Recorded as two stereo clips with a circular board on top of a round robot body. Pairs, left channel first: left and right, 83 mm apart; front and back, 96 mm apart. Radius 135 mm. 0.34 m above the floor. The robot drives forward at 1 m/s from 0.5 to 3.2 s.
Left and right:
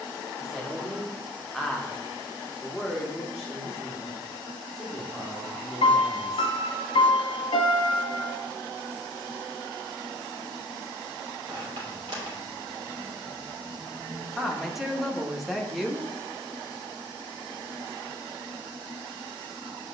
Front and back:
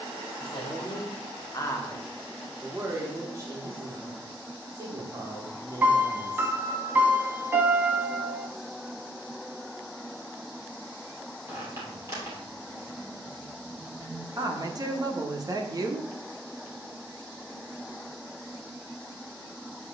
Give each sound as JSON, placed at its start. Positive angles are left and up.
{"t": 0.4, "sound": "a woman speaking", "azimuth_deg": 0, "distance_m": 2.5}
{"t": 5.8, "sound": "a piano", "azimuth_deg": 110, "distance_m": 0.5}
{"t": 11.5, "sound": "a squeak", "azimuth_deg": -120, "distance_m": 3.0}
{"t": 14.4, "sound": "a woman speaking", "azimuth_deg": 180, "distance_m": 1.2}